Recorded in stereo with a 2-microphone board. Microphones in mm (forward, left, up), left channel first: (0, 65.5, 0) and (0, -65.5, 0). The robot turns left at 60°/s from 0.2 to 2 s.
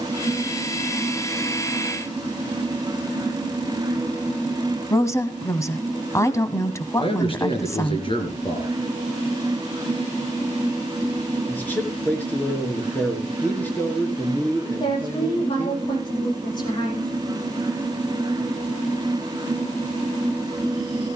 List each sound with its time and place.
4.9 s a woman speaking: 25° left (ahead or behind), 1.0 m
7.0 s a man speaking: 45° left (ahead or behind), 3 m
11.5 s a man speaking: 15° left (ahead or behind), 3.5 m
14.8 s a woman speaking: 35° left (ahead or behind), 8 m